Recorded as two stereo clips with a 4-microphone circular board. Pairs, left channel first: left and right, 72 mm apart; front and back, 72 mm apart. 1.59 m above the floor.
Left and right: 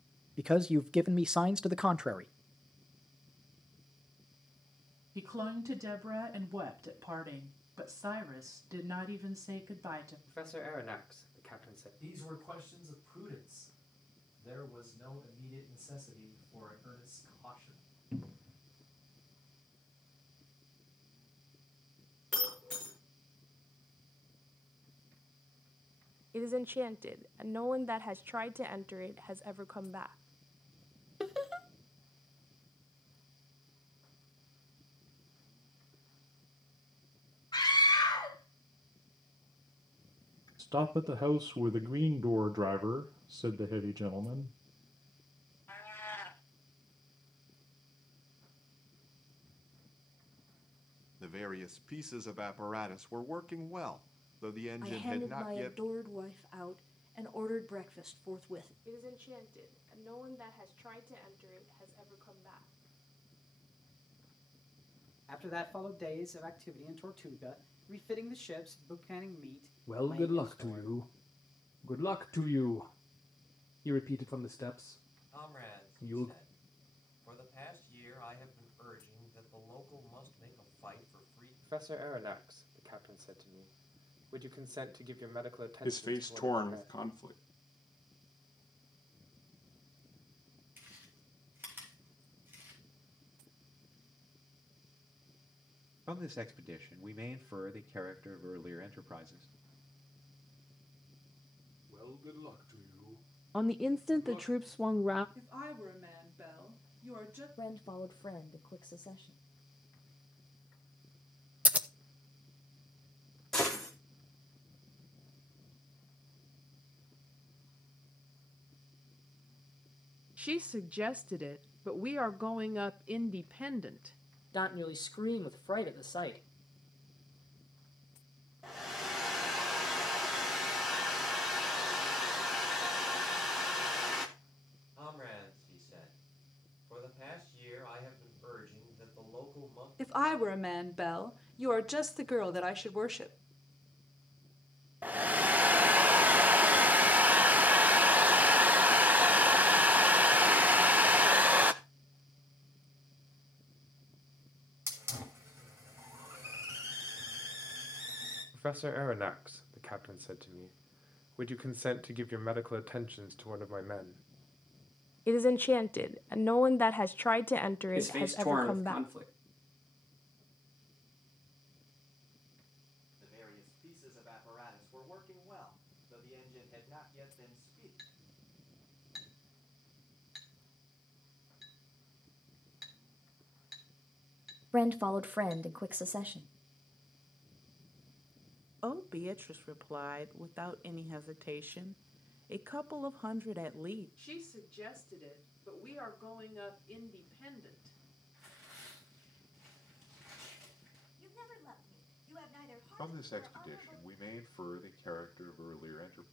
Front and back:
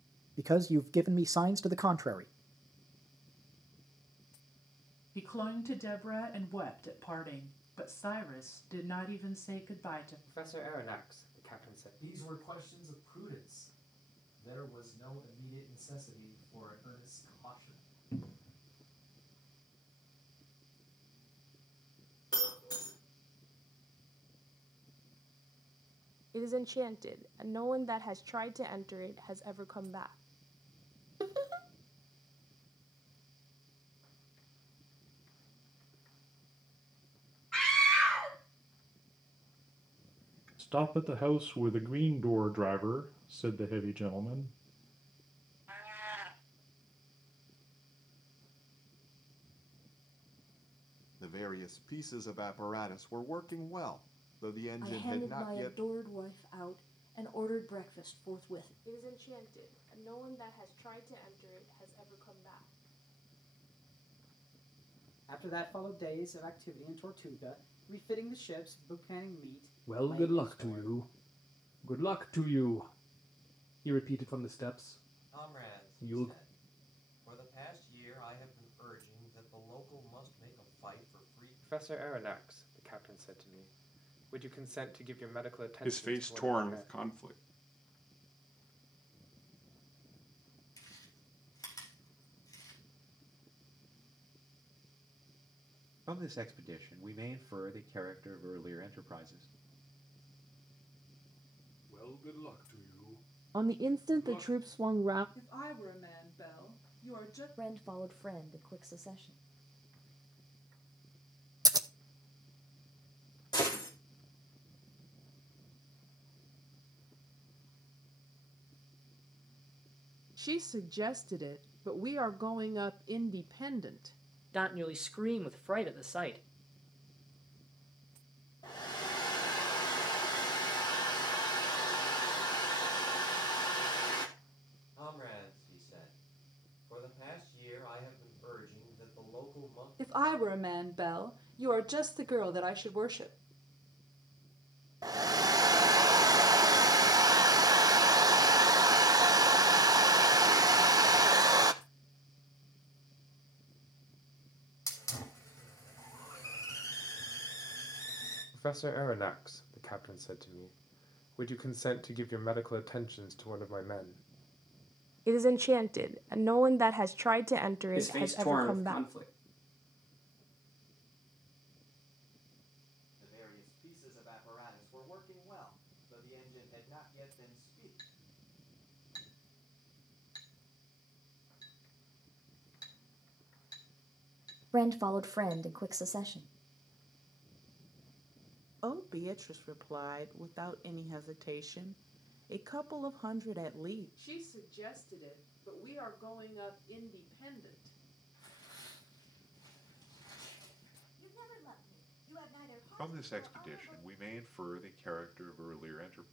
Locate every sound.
0.4 s a man speaking: 170° right, 0.6 m
5.2 s a woman speaking: 50° right, 3 m
10.3 s a man speaking: 10° left, 3 m
12.0 s a man speaking: 10° right, 8.5 m
18.1 s a cupboard door: 15° right, 1.2 m
22.3 s breaking glass: 5° left, 7.5 m
26.3 s a woman speaking: 155° right, 0.6 m
31.2 s laughter: 175° right, 0.9 m
37.5 s a scream: 80° left, 2 m
40.6 s a man speaking: 110° right, 0.9 m
45.7 s a cat meowing: 130° left, 1.3 m
51.2 s a man speaking: 10° right, 1.0 m
54.8 s a woman speaking: 10° right, 1.5 m
58.9 s a woman speaking: 20° right, 3.5 m
65.3 s a man speaking: 5° left, 2.5 m
69.9 s a man speaking: 40° left, 0.8 m
75.3 s a man speaking: 25° left, 4 m
81.6 s a man speaking: 105° right, 1.6 m
85.8 s a man speaking: 75° left, 1.5 m
90.8 s chewing: 25° right, 5 m
96.1 s a man speaking: 145° right, 1.0 m
101.9 s a man speaking: 45° right, 2.5 m
103.5 s a woman speaking: 175° right, 0.5 m
105.3 s a woman speaking: 30° right, 5 m
107.6 s a woman speaking: 90° left, 0.8 m
111.7 s scissors: 160° right, 0.8 m
113.5 s a gunshot: 5° left, 3.5 m
120.4 s a woman speaking: 165° right, 0.6 m
124.5 s a man speaking: 100° left, 1.4 m
128.6 s a hair dryer: 5° right, 2 m
135.0 s a man speaking: 10° left, 6.5 m
140.0 s a woman speaking: 175° right, 1.1 m
145.0 s a hair dryer: 160° right, 0.7 m
154.9 s a hiss: 35° right, 3.5 m
158.5 s a man speaking: 25° right, 1.2 m
165.3 s a woman speaking: 145° left, 0.6 m
167.9 s a man speaking: 30° right, 3 m
173.2 s a man speaking: 10° right, 7 m
178.0 s a clink: 5° right, 2.5 m
184.7 s a woman speaking: 155° right, 0.9 m
188.8 s a woman speaking: 155° right, 0.8 m
194.2 s a woman speaking: 10° left, 5.5 m
198.3 s tearing paper: 5° right, 8 m
201.2 s a woman speaking: 10° right, 9.5 m
203.0 s a man speaking: 90° left, 1.9 m